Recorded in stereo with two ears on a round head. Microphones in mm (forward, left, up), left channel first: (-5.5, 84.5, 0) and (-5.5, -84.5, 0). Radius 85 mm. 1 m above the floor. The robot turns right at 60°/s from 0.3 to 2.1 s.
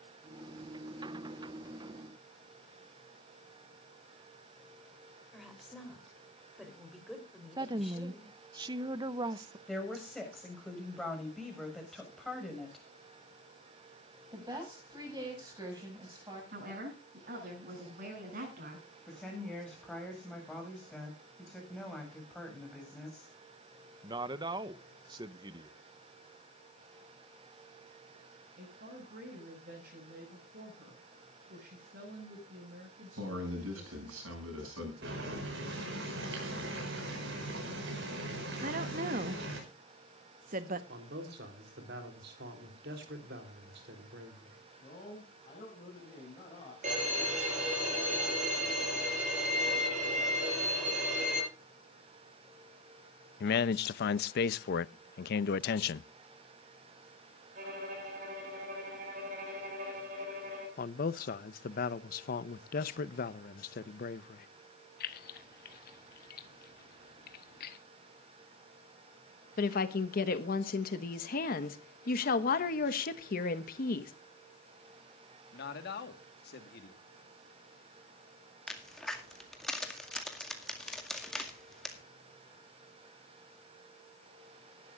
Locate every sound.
5.3 s a woman speaking: centre (ahead or behind), 3.5 m
7.6 s a woman speaking: 25° right (ahead or behind), 0.6 m
9.7 s a woman speaking: centre (ahead or behind), 6 m
14.3 s a woman speaking: 20° right (ahead or behind), 7.5 m
16.5 s a woman speaking: 50° right (ahead or behind), 8.5 m
19.1 s a woman speaking: 5° left (ahead or behind), 7.5 m
24.0 s a man speaking: 25° right (ahead or behind), 0.8 m
28.6 s a woman speaking: 55° right (ahead or behind), 9 m
33.2 s a man speaking: 85° right, 6.5 m
35.0 s boiling: 70° right (ahead or behind), 5 m
38.6 s a woman speaking: 45° right (ahead or behind), 1.3 m
40.9 s a man speaking: 60° right (ahead or behind), 3.5 m
44.8 s a man speaking: 30° left (ahead or behind), 6.5 m
46.8 s a violin: 40° right (ahead or behind), 7 m
53.4 s a man speaking: 55° left (ahead or behind), 0.6 m
57.5 s a violin: 45° right (ahead or behind), 5.5 m
60.8 s a man speaking: 45° left (ahead or behind), 0.8 m
65.0 s keys jangling: 50° left (ahead or behind), 1.3 m
69.6 s a woman speaking: 50° left (ahead or behind), 1.3 m
75.5 s a man speaking: 55° left (ahead or behind), 1.6 m
78.7 s a crack: 5° left (ahead or behind), 2 m